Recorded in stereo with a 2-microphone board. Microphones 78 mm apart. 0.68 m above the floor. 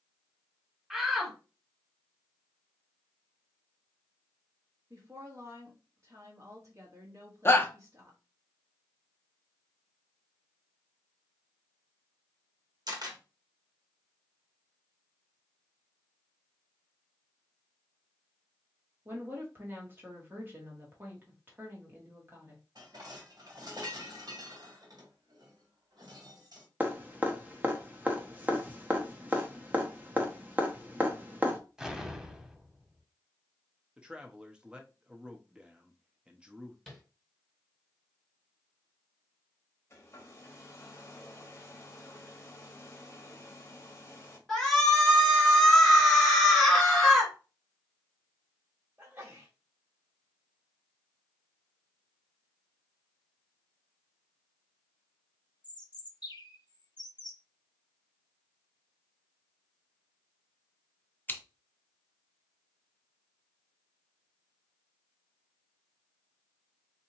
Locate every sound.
0.9 s a shout: 5° right (ahead or behind), 1.2 m
4.9 s a woman speaking: 40° right (ahead or behind), 1.4 m
7.5 s a shout: 30° left (ahead or behind), 0.7 m
12.9 s a camera shutter: 60° right (ahead or behind), 1.2 m
19.1 s a woman speaking: 25° right (ahead or behind), 1.5 m
22.8 s dishes clattering: 60° right (ahead or behind), 1.9 m
26.8 s dripping: 20° right (ahead or behind), 0.8 m
31.8 s an explosion: 10° right (ahead or behind), 0.6 m
34.0 s a man speaking: 15° right (ahead or behind), 0.6 m
36.9 s tapping: 5° left (ahead or behind), 2 m
39.9 s a hair dryer: 35° left (ahead or behind), 1.1 m
44.5 s a shout: 5° left (ahead or behind), 2 m
49.0 s a sneeze: 30° right (ahead or behind), 1.3 m
55.6 s a bird: 70° left (ahead or behind), 0.6 m
61.3 s scissors: 25° left (ahead or behind), 0.6 m